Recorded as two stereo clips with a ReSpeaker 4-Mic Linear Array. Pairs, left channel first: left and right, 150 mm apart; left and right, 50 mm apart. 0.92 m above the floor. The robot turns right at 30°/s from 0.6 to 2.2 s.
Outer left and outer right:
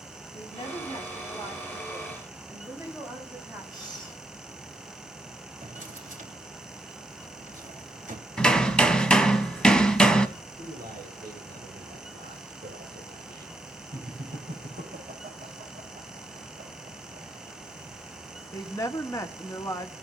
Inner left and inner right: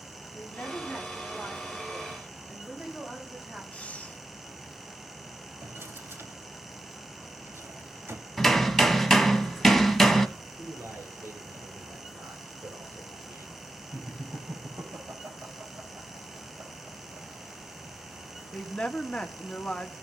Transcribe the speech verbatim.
We've never met in our lives before, and will they go out of this house? They've never met in their lives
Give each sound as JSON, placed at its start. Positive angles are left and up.
{"t": 0.3, "sound": "a woman speaking", "azimuth_deg": 145, "distance_m": 8.0}
{"t": 3.7, "sound": "breathing", "side_deg": 25, "distance_m": 2.5}
{"t": 5.6, "sound": "a drawer", "side_deg": -60, "distance_m": 3.5}
{"t": 8.4, "sound": "hammering", "side_deg": 5, "distance_m": 1.5}
{"t": 10.4, "sound": "a man speaking", "side_deg": -70, "distance_m": 4.5}
{"t": 13.9, "sound": "laughter", "side_deg": -85, "distance_m": 6.0}
{"t": 18.5, "sound": "a woman speaking", "side_deg": 20, "distance_m": 1.6}